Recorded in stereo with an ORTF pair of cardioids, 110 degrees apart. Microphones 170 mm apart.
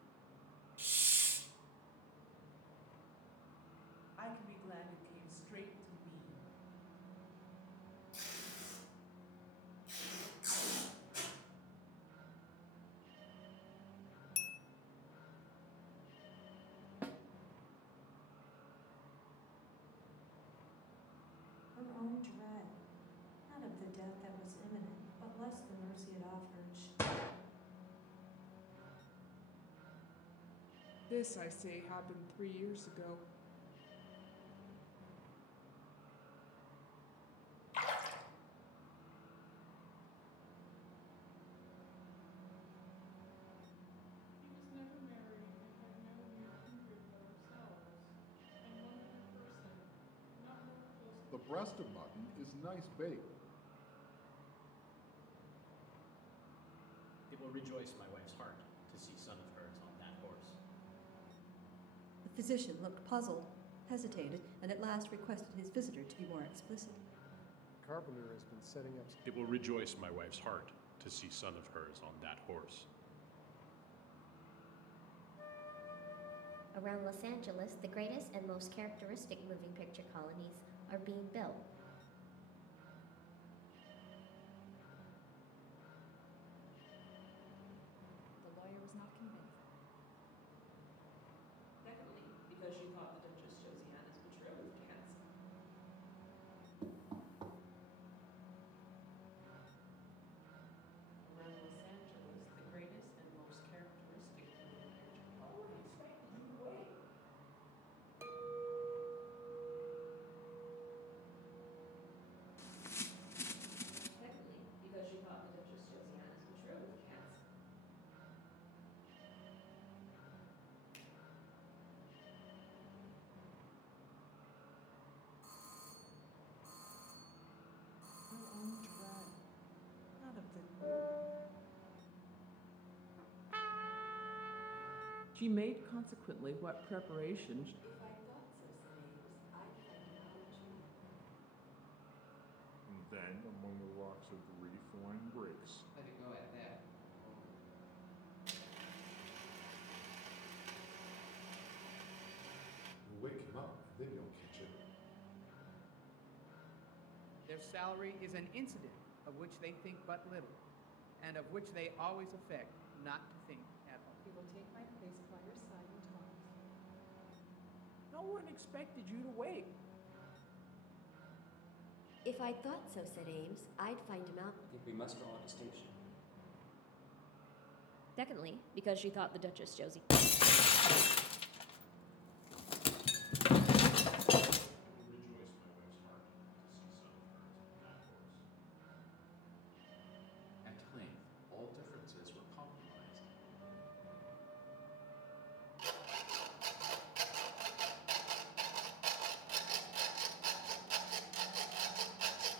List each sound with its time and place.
0.8 s a hiss: 15° right, 0.9 m
4.2 s a woman speaking: 15° left, 4.5 m
8.1 s tape being pulled: 55° left, 7 m
14.4 s a bell: 60° left, 0.7 m
17.0 s a snare drum: 10° right, 0.9 m
21.8 s a woman speaking: 15° left, 6 m
27.0 s a gunshot: 15° left, 1.4 m
31.1 s a woman speaking: 45° left, 1.0 m
37.7 s a splash: 50° left, 1.7 m
44.4 s a woman speaking: 50° left, 5.5 m
51.3 s a man speaking: 10° left, 1.3 m
57.3 s a man speaking: 20° left, 1.6 m
62.2 s a woman speaking: 60° right, 1.1 m
67.8 s a man speaking: 20° left, 0.7 m
69.2 s a man speaking: 70° right, 0.6 m
75.4 s a flute: 15° left, 0.8 m
76.7 s a woman speaking: 65° right, 1.0 m
88.4 s a woman speaking: 50° left, 1.3 m
91.8 s a woman speaking: 50° left, 4 m
96.8 s knocking: 30° right, 1.0 m
101.2 s a woman speaking: 10° left, 6.5 m
105.4 s a man speaking: 20° left, 5 m
108.2 s a clink: 15° right, 1.2 m
112.6 s a bird: 15° left, 0.7 m
114.2 s a woman speaking: 50° left, 6 m
120.9 s a finger snap: 50° left, 3.5 m
125.4 s a doorbell: 15° left, 4.5 m
128.3 s a woman speaking: straight ahead, 1.9 m
130.8 s a piano: 70° left, 5.5 m
133.2 s a trumpet: 10° right, 0.9 m
135.3 s a woman speaking: 10° right, 0.7 m
137.8 s a woman speaking: 45° left, 4 m
142.9 s a man speaking: 30° right, 1.1 m
145.9 s a man speaking: 70° left, 3 m
148.5 s a blender: 45° right, 0.9 m
153.1 s a man speaking: 35° left, 3.5 m
157.5 s a man speaking: 65° right, 0.7 m
164.2 s a woman speaking: 5° left, 3 m
168.1 s a man speaking: 10° right, 0.9 m
172.2 s a woman speaking: 50° left, 1.0 m
174.6 s a man speaking: 30° left, 3 m
178.2 s a woman speaking: 45° right, 0.5 m
180.1 s breaking glass: 35° left, 0.7 m
184.8 s a man speaking: 60° left, 6.5 m
190.6 s a man speaking: 20° left, 3 m
193.6 s a flute: 30° left, 3.5 m
195.8 s an alarm clock: 60° right, 1.7 m